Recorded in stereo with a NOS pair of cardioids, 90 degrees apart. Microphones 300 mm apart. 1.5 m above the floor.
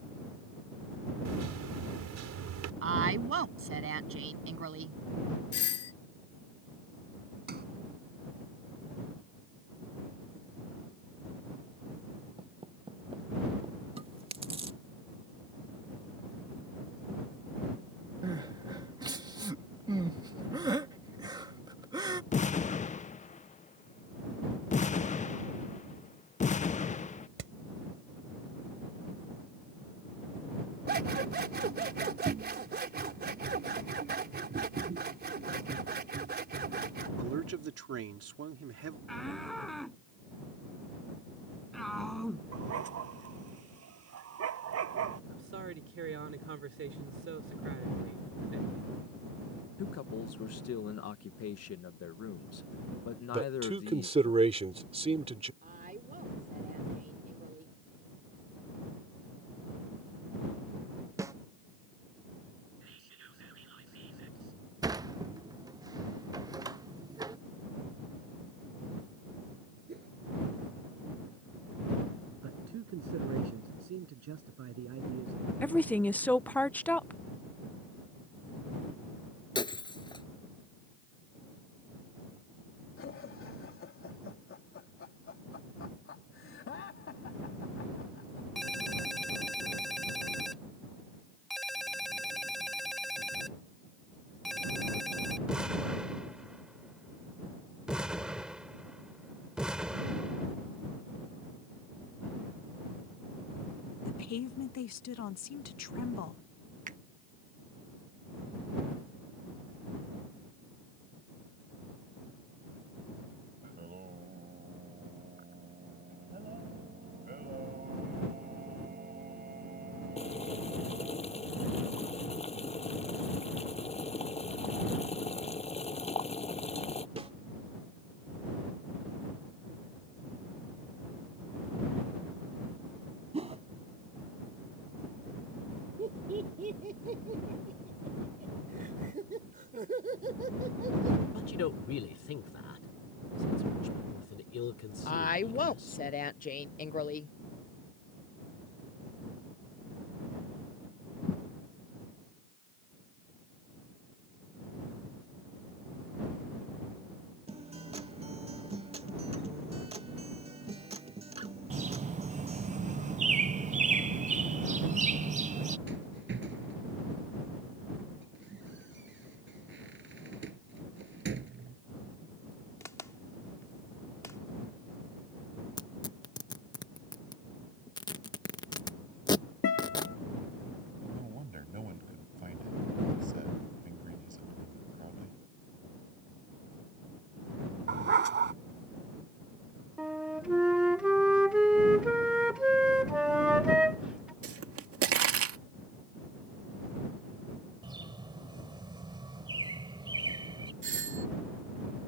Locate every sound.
1.2 s a microwave: 70° right
2.8 s a woman speaking: 50° right
5.5 s a doorbell: 60° left
7.5 s a sliding door: 35° right
12.4 s footsteps: 20° right
14.0 s chewing: 20° right
18.2 s crying: 15° right
22.3 s an explosion: 25° left
27.4 s hammering: 50° right
30.9 s scissors: 35° right
37.2 s a man speaking: 55° right
39.1 s a shout: straight ahead
42.5 s a dog barking: 60° right
45.3 s a man speaking: 50° right
49.8 s a man speaking: 60° left
53.3 s a man speaking: 20° right
55.6 s a woman speaking: 30° right
61.2 s a snare drum: 10° right
62.8 s whispering: 55° right
64.8 s a sliding door: 15° right
69.9 s a whoosh: 35° right
72.4 s a man speaking: 70° right
75.6 s a woman speaking: 5° left
79.5 s breaking glass: 15° left
83.0 s laughter: 50° left
88.5 s a ringtone: straight ahead
95.5 s an explosion: 5° right
104.0 s a woman speaking: 70° left
106.9 s a finger snap: 30° right
113.6 s singing: 35° right
120.2 s boiling: 20° left
127.2 s a snare drum: 20° right
133.3 s a whoosh: 25° right
136.0 s laughter: 30° right
141.3 s a man speaking: 65° left
145.1 s a woman speaking: 30° left
151.2 s a thud: 30° left
157.5 s a guitar: 20° right
161.7 s a bird: 25° right
165.9 s a rattle: 40° right
172.8 s a crack: 10° left
175.8 s tearing paper: 15° left
179.6 s a guitar: 65° left
181.1 s a man speaking: 30° right
187.9 s a dog barking: 40° right
190.0 s a flute: 5° right
194.4 s a pop: 55° right
197.8 s a bird: 15° right
200.8 s a doorbell: 45° right